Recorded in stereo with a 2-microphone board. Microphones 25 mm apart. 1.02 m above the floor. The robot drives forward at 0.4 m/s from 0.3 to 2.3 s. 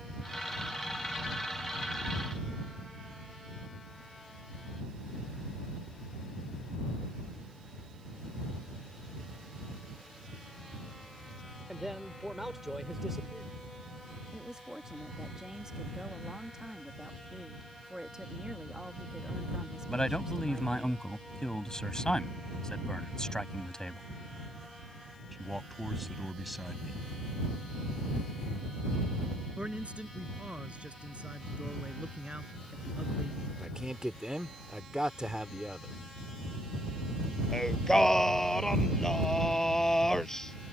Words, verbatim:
And then poor Mountjoy has disappeared. It was fortunate that James could go a long time without food, for it took nearly all he could earn from his... But I don't believe my uncle killed Sir Simon, said Bernard, striking the table. She walked towards the door beside me. For an instant we paused just inside the doorway, looking out at the ugly... I can't get them. I got to have the other. Oh God, I'm lost.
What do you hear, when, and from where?
11.7 s a man speaking: 15° right (ahead or behind)
14.3 s a woman speaking: 30° right (ahead or behind)
19.9 s a man speaking: 30° left (ahead or behind)
25.3 s a man speaking: 5° right (ahead or behind)
29.6 s a man speaking: 60° right (ahead or behind)
33.6 s a man speaking: 30° right (ahead or behind)
37.5 s singing: 20° left (ahead or behind)